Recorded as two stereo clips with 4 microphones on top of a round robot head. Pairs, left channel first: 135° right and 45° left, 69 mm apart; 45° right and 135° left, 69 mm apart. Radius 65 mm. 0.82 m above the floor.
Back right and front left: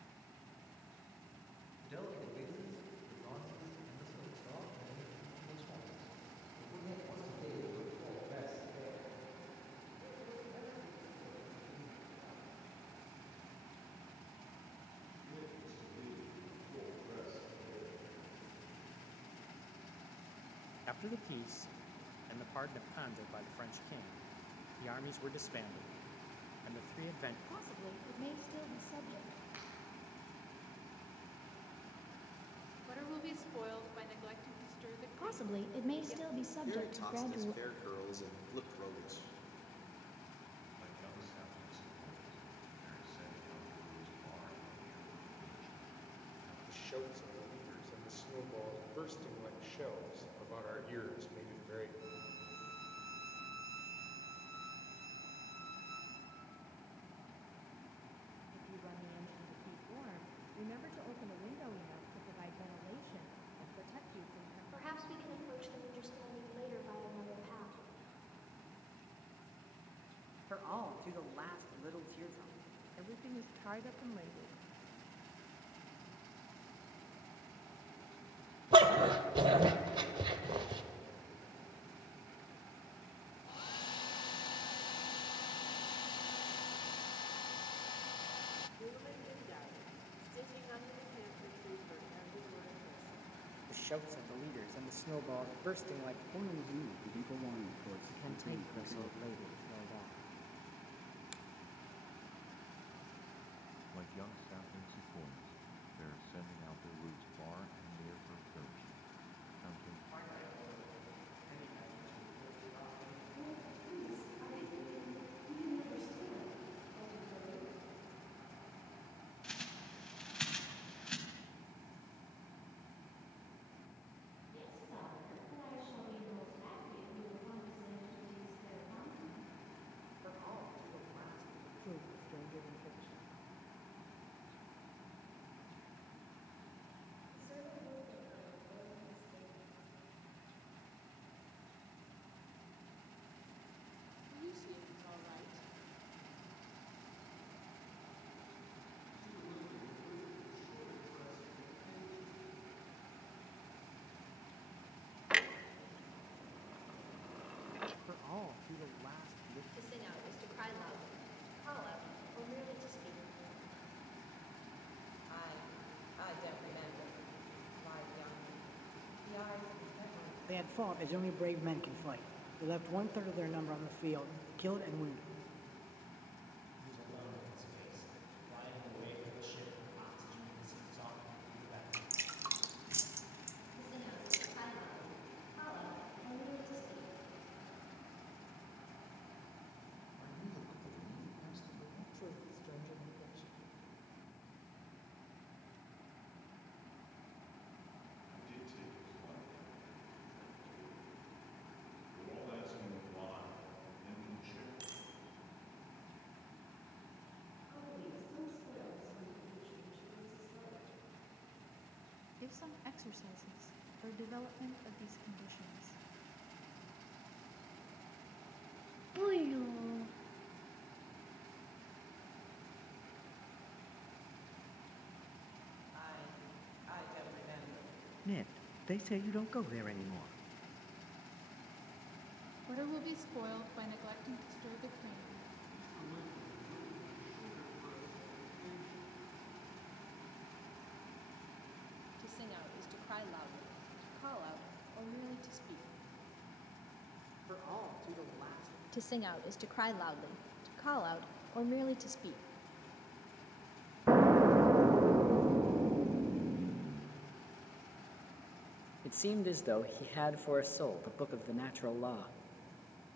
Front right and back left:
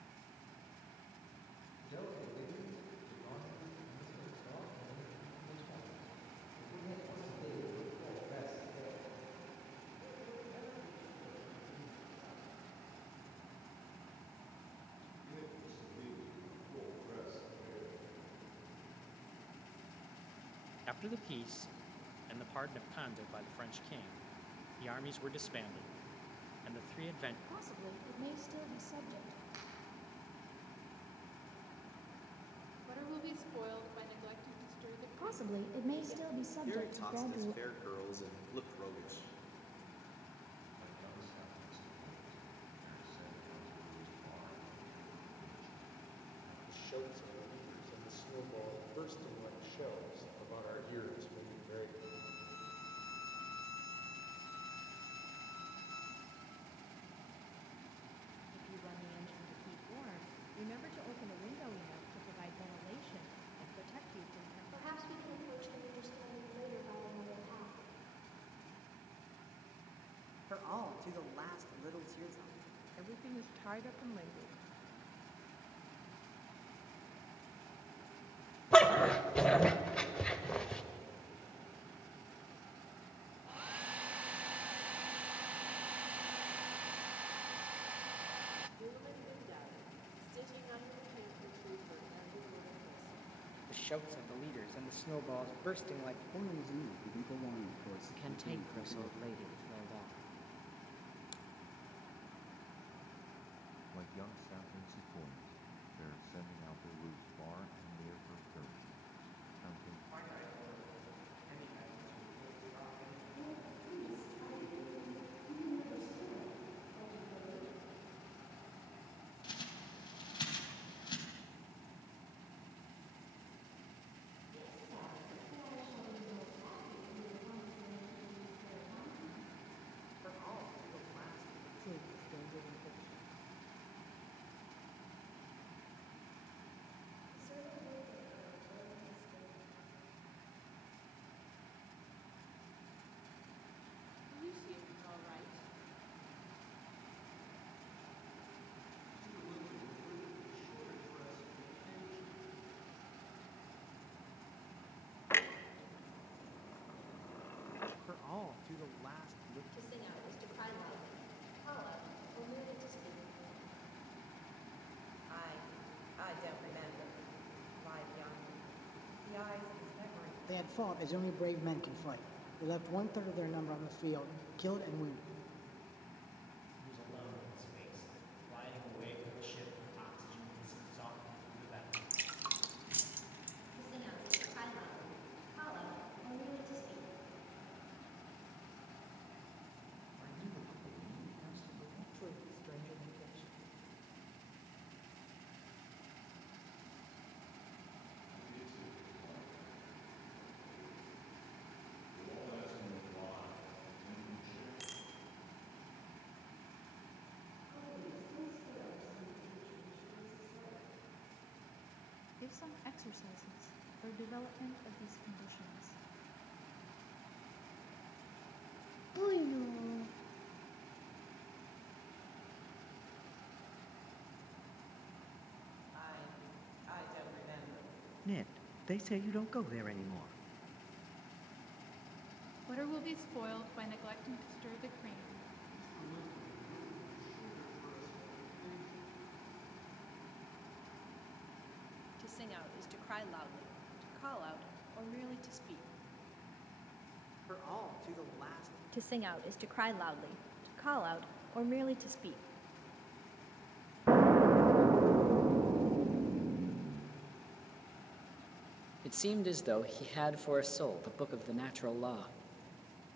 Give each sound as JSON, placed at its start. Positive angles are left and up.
{"t": 1.8, "sound": "a man speaking", "azimuth_deg": -50, "distance_m": 6.0}
{"t": 6.8, "sound": "a man speaking", "azimuth_deg": 0, "distance_m": 5.0}
{"t": 10.0, "sound": "a man speaking", "azimuth_deg": 85, "distance_m": 4.5}
{"t": 15.3, "sound": "a man speaking", "azimuth_deg": 80, "distance_m": 8.5}
{"t": 20.9, "sound": "a man speaking", "azimuth_deg": -120, "distance_m": 0.9}
{"t": 27.5, "sound": "a woman speaking", "azimuth_deg": 160, "distance_m": 2.0}
{"t": 29.5, "sound": "a finger snap", "azimuth_deg": 100, "distance_m": 9.5}
{"t": 32.9, "sound": "a woman speaking", "azimuth_deg": 130, "distance_m": 2.0}
{"t": 35.2, "sound": "a woman speaking", "azimuth_deg": 125, "distance_m": 1.2}
{"t": 36.7, "sound": "a man speaking", "azimuth_deg": -95, "distance_m": 2.0}
{"t": 40.8, "sound": "a man speaking", "azimuth_deg": 130, "distance_m": 6.0}
{"t": 46.7, "sound": "a man speaking", "azimuth_deg": -55, "distance_m": 3.0}
{"t": 52.0, "sound": "a violin", "azimuth_deg": 0, "distance_m": 3.5}
{"t": 58.5, "sound": "a woman speaking", "azimuth_deg": 65, "distance_m": 1.2}
{"t": 64.7, "sound": "a woman speaking", "azimuth_deg": 120, "distance_m": 4.5}
{"t": 70.5, "sound": "a man speaking", "azimuth_deg": 105, "distance_m": 2.0}
{"t": 73.0, "sound": "a woman speaking", "azimuth_deg": 80, "distance_m": 0.9}
{"t": 78.7, "sound": "a dog barking", "azimuth_deg": 35, "distance_m": 1.4}
{"t": 83.5, "sound": "a hair dryer", "azimuth_deg": -150, "distance_m": 0.5}
{"t": 88.8, "sound": "a woman speaking", "azimuth_deg": 165, "distance_m": 2.5}
{"t": 93.7, "sound": "a man speaking", "azimuth_deg": 20, "distance_m": 1.2}
{"t": 96.3, "sound": "a man speaking", "azimuth_deg": -15, "distance_m": 1.2}
{"t": 98.1, "sound": "a woman speaking", "azimuth_deg": -150, "distance_m": 1.0}
{"t": 101.3, "sound": "a finger snap", "azimuth_deg": -40, "distance_m": 0.7}
{"t": 103.9, "sound": "a man speaking", "azimuth_deg": -75, "distance_m": 0.7}
{"t": 110.1, "sound": "a man speaking", "azimuth_deg": -175, "distance_m": 6.5}
{"t": 113.3, "sound": "a woman speaking", "azimuth_deg": -50, "distance_m": 10.0}
{"t": 119.4, "sound": "a bird", "azimuth_deg": -55, "distance_m": 3.0}
{"t": 124.5, "sound": "a woman speaking", "azimuth_deg": 165, "distance_m": 7.5}
{"t": 130.2, "sound": "a man speaking", "azimuth_deg": 40, "distance_m": 4.5}
{"t": 131.8, "sound": "a woman speaking", "azimuth_deg": -75, "distance_m": 1.6}
{"t": 137.3, "sound": "a woman speaking", "azimuth_deg": 105, "distance_m": 6.0}
{"t": 144.3, "sound": "a woman speaking", "azimuth_deg": 65, "distance_m": 2.5}
{"t": 149.1, "sound": "a man speaking", "azimuth_deg": -120, "distance_m": 8.0}
{"t": 155.3, "sound": "a clunk", "azimuth_deg": -25, "distance_m": 1.1}
{"t": 158.1, "sound": "a man speaking", "azimuth_deg": 50, "distance_m": 0.6}
{"t": 159.7, "sound": "a woman speaking", "azimuth_deg": -35, "distance_m": 4.5}
{"t": 165.3, "sound": "a woman speaking", "azimuth_deg": -165, "distance_m": 3.5}
{"t": 170.5, "sound": "a man speaking", "azimuth_deg": -15, "distance_m": 1.0}
{"t": 176.8, "sound": "a man speaking", "azimuth_deg": 30, "distance_m": 6.5}
{"t": 181.9, "sound": "dripping", "azimuth_deg": 85, "distance_m": 1.1}
{"t": 183.8, "sound": "a woman speaking", "azimuth_deg": -145, "distance_m": 9.5}
{"t": 190.2, "sound": "a man speaking", "azimuth_deg": -160, "distance_m": 5.5}
{"t": 192.1, "sound": "a woman speaking", "azimuth_deg": -115, "distance_m": 3.0}
{"t": 198.3, "sound": "a man speaking", "azimuth_deg": -50, "distance_m": 10.0}
{"t": 204.8, "sound": "a bicycle bell", "azimuth_deg": 50, "distance_m": 3.5}
{"t": 207.7, "sound": "a woman speaking", "azimuth_deg": 135, "distance_m": 9.0}
{"t": 212.4, "sound": "a woman speaking", "azimuth_deg": 0, "distance_m": 1.3}
{"t": 219.2, "sound": "a child speaking", "azimuth_deg": -25, "distance_m": 0.6}
{"t": 225.9, "sound": "a woman speaking", "azimuth_deg": 90, "distance_m": 5.5}
{"t": 228.2, "sound": "a man speaking", "azimuth_deg": -100, "distance_m": 0.7}
{"t": 232.7, "sound": "a woman speaking", "azimuth_deg": 30, "distance_m": 1.5}
{"t": 235.7, "sound": "a man speaking", "azimuth_deg": -20, "distance_m": 7.5}
{"t": 242.2, "sound": "a woman speaking", "azimuth_deg": 50, "distance_m": 1.6}
{"t": 247.5, "sound": "a man speaking", "azimuth_deg": 45, "distance_m": 2.5}
{"t": 248.9, "sound": "a woman speaking", "azimuth_deg": -160, "distance_m": 0.9}
{"t": 254.1, "sound": "an explosion", "azimuth_deg": 90, "distance_m": 0.8}
{"t": 259.0, "sound": "a man speaking", "azimuth_deg": -120, "distance_m": 0.8}